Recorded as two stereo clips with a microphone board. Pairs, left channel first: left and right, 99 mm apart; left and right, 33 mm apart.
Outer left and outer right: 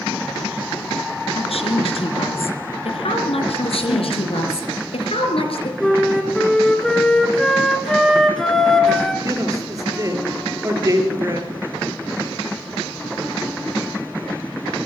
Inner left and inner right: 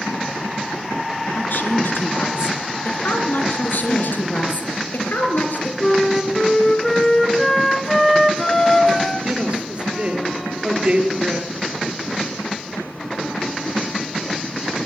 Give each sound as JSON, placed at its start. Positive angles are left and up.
{"t": 1.4, "sound": "a woman speaking", "side_deg": 65, "distance_m": 3.5}
{"t": 3.6, "sound": "a woman speaking", "side_deg": 65, "distance_m": 4.5}
{"t": 5.8, "sound": "a flute", "side_deg": 5, "distance_m": 3.0}
{"t": 9.2, "sound": "a man speaking", "side_deg": -30, "distance_m": 4.0}